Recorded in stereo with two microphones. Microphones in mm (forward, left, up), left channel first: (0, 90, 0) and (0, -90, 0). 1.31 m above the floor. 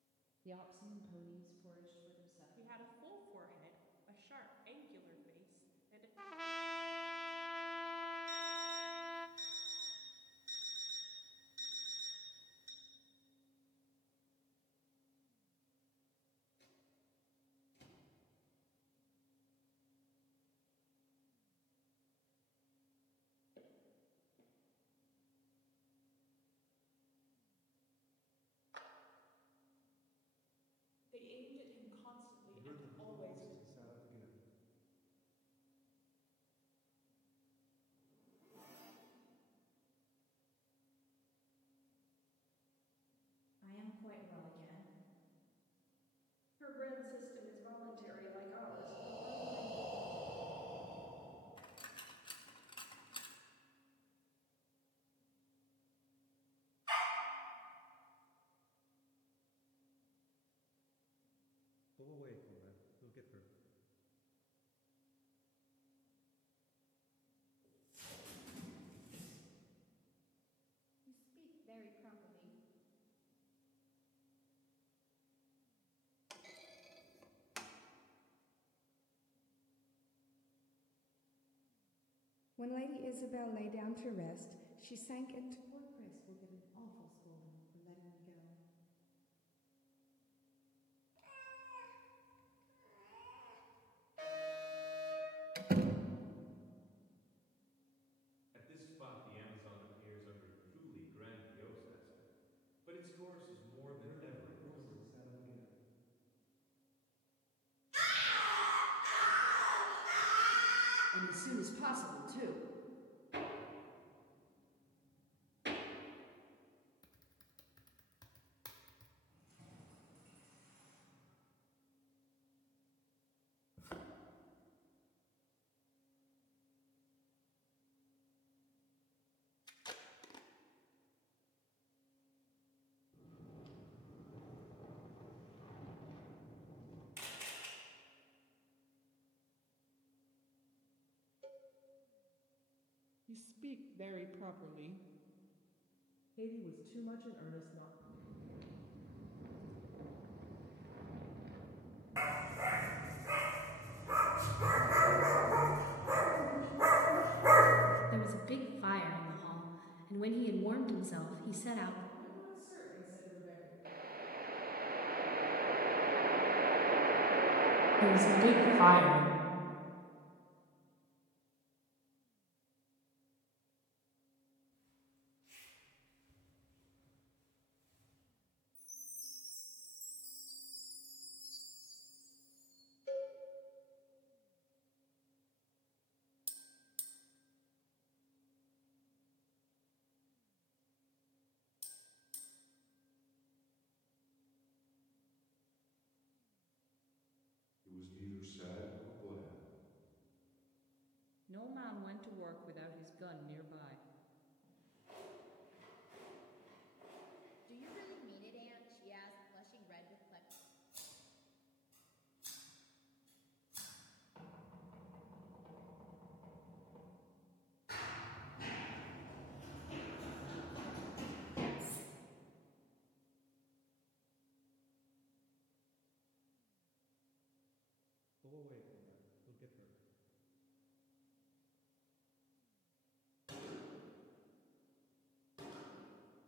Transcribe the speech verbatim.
The oxen and ponies foraged for themselves. He had a full forehead, a sharp, angular face, and a... They aimed at him constantly and always. Sound again. I am quite well again. Her brain system is voluntary like ours. Go away from that. We'll get her. You speak very properly. When Lady Isabel lay down to rest, she sank into... Poor Chris will get an awful scolding for letting me go. At this spot, the Amazon appears under truly grandiose aspect, but its course is more than ever impressive. And as soon as possible, too. You speak very properly. Katie was too much in earnest not... There was a big fire in the hall, and when he had warmed himself, he set out... I'm not certain, said Rebecca. There was a big fire. It was neither sad nor glad. No man went to work without his gun nearby. Do you really mean it, Aunt? She asked, flushing red with pleasure. Go away from her. We'll get her.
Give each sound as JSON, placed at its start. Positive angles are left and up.
{"t": 0.5, "sound": "a woman speaking", "side_deg": -50, "distance_m": 0.5}
{"t": 2.6, "sound": "a woman speaking", "side_deg": -70, "distance_m": 1.1}
{"t": 6.2, "sound": "a trumpet", "side_deg": 0, "distance_m": 0.5}
{"t": 8.3, "sound": "an alarm clock", "side_deg": -15, "distance_m": 1.6}
{"t": 16.6, "sound": "a microwave", "side_deg": 75, "distance_m": 1.6}
{"t": 23.6, "sound": "footsteps", "side_deg": 60, "distance_m": 2.5}
{"t": 28.7, "sound": "a clap", "side_deg": -90, "distance_m": 0.9}
{"t": 31.1, "sound": "a woman speaking", "side_deg": 35, "distance_m": 1.9}
{"t": 32.5, "sound": "a man speaking", "side_deg": -20, "distance_m": 1.4}
{"t": 37.9, "sound": "a zipper", "side_deg": -15, "distance_m": 1.7}
{"t": 43.6, "sound": "a woman speaking", "side_deg": 65, "distance_m": 1.6}
{"t": 46.6, "sound": "a woman speaking", "side_deg": 80, "distance_m": 3.0}
{"t": 48.7, "sound": "breathing", "side_deg": -55, "distance_m": 5.0}
{"t": 51.6, "sound": "a dropped coin", "side_deg": 25, "distance_m": 0.7}
{"t": 56.9, "sound": "a dog barking", "side_deg": -25, "distance_m": 2.5}
{"t": 62.0, "sound": "a man speaking", "side_deg": 75, "distance_m": 0.7}
{"t": 67.6, "sound": "tape being pulled", "side_deg": -45, "distance_m": 2.5}
{"t": 71.1, "sound": "a woman speaking", "side_deg": -10, "distance_m": 2.0}
{"t": 76.3, "sound": "a clunk", "side_deg": 0, "distance_m": 0.8}
{"t": 82.6, "sound": "a woman speaking", "side_deg": 50, "distance_m": 0.6}
{"t": 85.7, "sound": "a woman speaking", "side_deg": 55, "distance_m": 0.9}
{"t": 91.2, "sound": "a cat meowing", "side_deg": -55, "distance_m": 1.4}
{"t": 94.2, "sound": "an alarm", "side_deg": -55, "distance_m": 5.0}
{"t": 95.5, "sound": "a door slam", "side_deg": -60, "distance_m": 0.5}
{"t": 98.5, "sound": "a man speaking", "side_deg": -35, "distance_m": 3.0}
{"t": 104.0, "sound": "a man speaking", "side_deg": -55, "distance_m": 1.7}
{"t": 107.9, "sound": "a scream", "side_deg": -40, "distance_m": 4.0}
{"t": 111.1, "sound": "a woman speaking", "side_deg": -60, "distance_m": 1.4}
{"t": 113.3, "sound": "hammering", "side_deg": -80, "distance_m": 1.4}
{"t": 117.0, "sound": "typing on a keyboard", "side_deg": 20, "distance_m": 0.8}
{"t": 119.3, "sound": "keys jangling", "side_deg": -60, "distance_m": 5.0}
{"t": 123.8, "sound": "a thud", "side_deg": 10, "distance_m": 1.0}
{"t": 129.7, "sound": "tape being pulled", "side_deg": 25, "distance_m": 0.7}
{"t": 133.1, "sound": "snoring", "side_deg": 30, "distance_m": 1.3}
{"t": 137.2, "sound": "a camera shutter", "side_deg": -15, "distance_m": 3.0}
{"t": 141.4, "sound": "a cowbell", "side_deg": -30, "distance_m": 0.6}
{"t": 143.3, "sound": "a woman speaking", "side_deg": -40, "distance_m": 0.6}
{"t": 146.4, "sound": "a woman speaking", "side_deg": 60, "distance_m": 0.6}
{"t": 148.0, "sound": "snoring", "side_deg": -70, "distance_m": 1.0}
{"t": 152.2, "sound": "a dog barking", "side_deg": -20, "distance_m": 1.0}
{"t": 158.1, "sound": "a woman speaking", "side_deg": 70, "distance_m": 1.1}
{"t": 162.1, "sound": "a woman speaking", "side_deg": -55, "distance_m": 4.5}
{"t": 163.8, "sound": "a whoosh", "side_deg": -55, "distance_m": 0.5}
{"t": 168.0, "sound": "a woman speaking", "side_deg": -20, "distance_m": 1.8}
{"t": 174.7, "sound": "a zipper", "side_deg": -75, "distance_m": 3.0}
{"t": 178.8, "sound": "a chime", "side_deg": -35, "distance_m": 4.5}
{"t": 183.1, "sound": "a cowbell", "side_deg": 70, "distance_m": 2.0}
{"t": 186.5, "sound": "a bell", "side_deg": -30, "distance_m": 0.6}
{"t": 191.8, "sound": "a bell", "side_deg": 35, "distance_m": 2.0}
{"t": 197.8, "sound": "a man speaking", "side_deg": 20, "distance_m": 3.5}
{"t": 201.5, "sound": "a woman speaking", "side_deg": -80, "distance_m": 0.8}
{"t": 204.6, "sound": "a drawer", "side_deg": -45, "distance_m": 5.0}
{"t": 207.7, "sound": "a woman speaking", "side_deg": 60, "distance_m": 1.0}
{"t": 210.5, "sound": "scissors", "side_deg": -30, "distance_m": 4.5}
{"t": 214.3, "sound": "knocking", "side_deg": -30, "distance_m": 2.5}
{"t": 217.9, "sound": "running footsteps", "side_deg": 60, "distance_m": 2.5}
{"t": 221.8, "sound": "cutlery clinking", "side_deg": 10, "distance_m": 3.0}
{"t": 228.4, "sound": "a man speaking", "side_deg": -45, "distance_m": 0.8}
{"t": 233.5, "sound": "a gunshot", "side_deg": -25, "distance_m": 5.5}